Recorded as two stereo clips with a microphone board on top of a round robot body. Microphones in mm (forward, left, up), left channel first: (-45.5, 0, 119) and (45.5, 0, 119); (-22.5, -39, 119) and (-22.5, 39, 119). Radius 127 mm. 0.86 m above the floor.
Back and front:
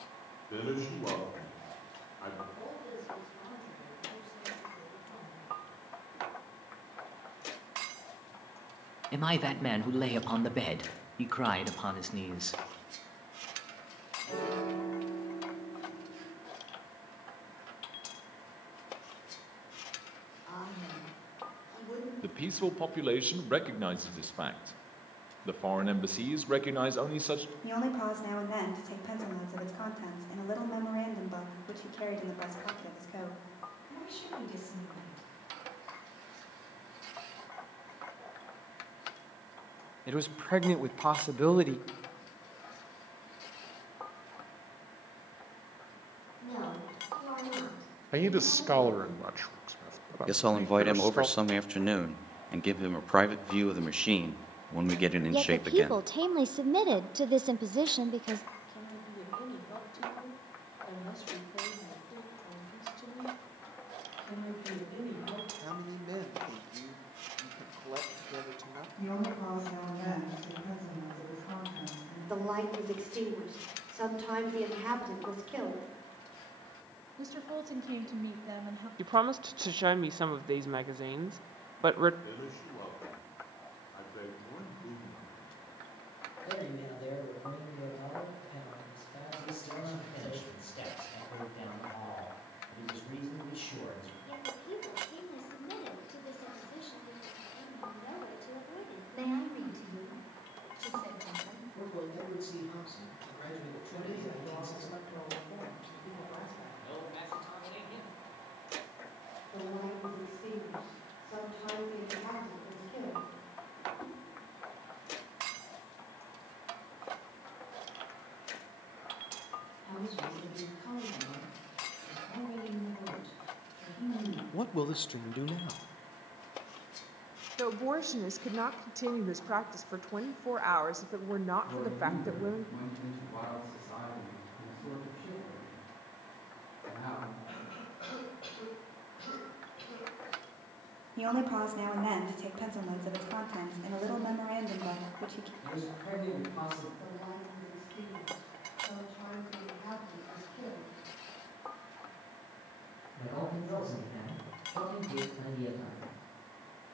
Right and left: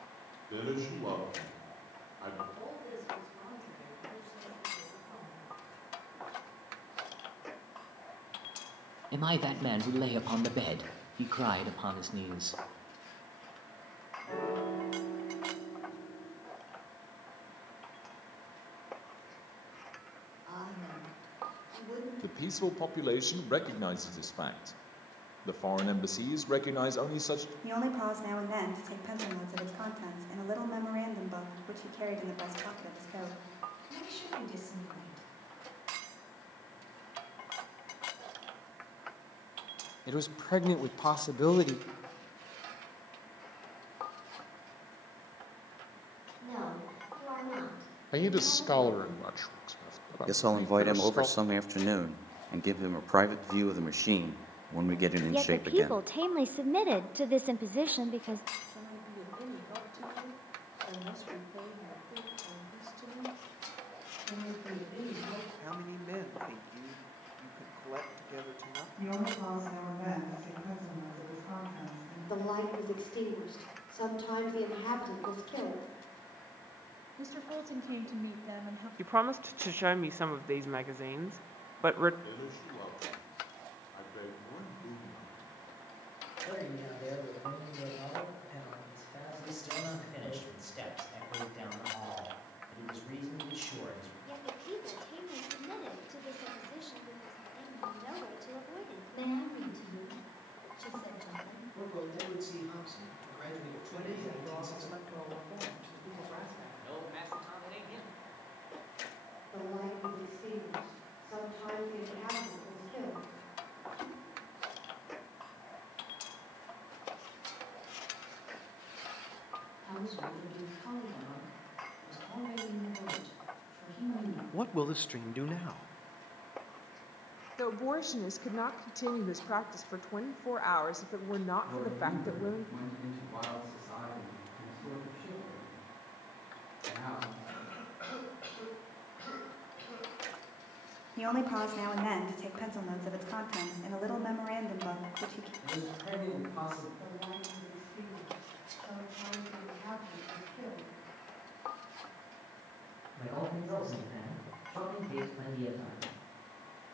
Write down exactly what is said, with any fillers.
Venezuela. I All this was contrary to your stances over Conrad. Am I that man who lay upon the bed? He cried upon his knees. The peaceful population recognizes this fact. The foreign embassies recognize only such... He only paused now and then to take pencil notes of its contents in a little memorandum book which he carried in the breast pocket of his coat. Why should we dissimulate? It was pregnant with possibility. No, you are not. I need a scholar in Watchworksmith. Guess I'll invite him over some afternoon and give him a private view of the machine when we get it in Yet shape again. Yet the people again. tamely submitted to this imposition because... Can I be of any help to you? I must repay my great kindness to me. Can I be of any help? How many men think you you could collect together tonight? He only paused now and then to take pencil notes of its contents. And the light was extinguished. Sometimes the inhabitant was killed. Mister Fulton came to meet them and help. He promised to show me some of these magazines, but re- I read one big one. Hurrying down there with wind in your collar and on as fast as Stillman finished with steps echoed down the hall, but he was reasonably sure his... Yet the people tamely submitted to this imposition because they knew no way to avoid it. May I read to you? She said gently. Corporal Edward C. Hobson, a graduate of Trinity nineteen sixty. Electoral reform to the People Brass Band. No, Master Tom, it ain't him. The light was extinguished. Sometimes the inhabitant was killed. How's Willoughby Caldwell was already in the boat, for he knew. What will the stream do now? The abortionists could not continue this practice for twenty-four hours if it were not for the fact that women went into wild society in a sort of chivalry. Now... He only paused now and then to take pencil notes of its contents in a little memorandum book which he... It was pregnant with possible... The light was extinguished. Sometimes the inhabitant was killed. By all means, I'll see, ma'am. Drop in case plenty of time.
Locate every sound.
0.5 s a man speaking: 125° left, 3.5 m
2.5 s a woman speaking: 140° left, 9.5 m
9.1 s a man speaking: 100° left, 0.9 m
14.3 s a piano: 155° right, 4.5 m
20.5 s a woman speaking: 125° left, 4 m
22.2 s a man speaking: 70° right, 1.1 m
27.6 s a woman speaking: 140° left, 3 m
33.9 s a woman speaking: straight behind, 7.5 m
40.1 s a man speaking: 70° right, 0.6 m
46.4 s a woman speaking: 160° left, 8 m
48.1 s a man speaking: 60° right, 0.7 m
50.3 s a man speaking: 75° left, 0.7 m
55.3 s a woman speaking: 25° left, 0.5 m
58.7 s a woman speaking: 135° left, 2.5 m
64.2 s a woman speaking: 150° left, 9.5 m
65.6 s a woman speaking: 30° left, 1.4 m
69.0 s a woman speaking: 150° left, 7.5 m
72.3 s a woman speaking: 75° right, 4.5 m
77.2 s a woman speaking: 45° left, 1.6 m
79.0 s a woman speaking: 30° left, 0.6 m
82.2 s a man speaking: 125° right, 2.5 m
86.5 s a man speaking: 165° right, 4.5 m
89.4 s a man speaking: 175° left, 5.5 m
94.2 s a woman speaking: 175° left, 2.5 m
99.1 s a woman speaking: 75° right, 3.5 m
101.8 s a man speaking: 175° left, 7.5 m
103.9 s a man speaking: 160° left, 4.5 m
106.8 s a man speaking: 165° left, 4 m
109.5 s a woman speaking: 170° right, 6 m
114.0 s a whoosh: 140° right, 2.5 m
119.8 s a woman speaking: straight behind, 7 m
124.5 s a man speaking: 165° right, 0.6 m
127.6 s a woman speaking: 50° right, 1.0 m
131.7 s a man speaking: 170° left, 9.5 m
137.4 s a cough: 160° right, 5.5 m
141.2 s a woman speaking: 15° right, 2 m
145.6 s a man speaking: 175° left, 5.5 m
147.0 s a woman speaking: 150° left, 7.5 m
153.2 s a man speaking: 165° left, 8 m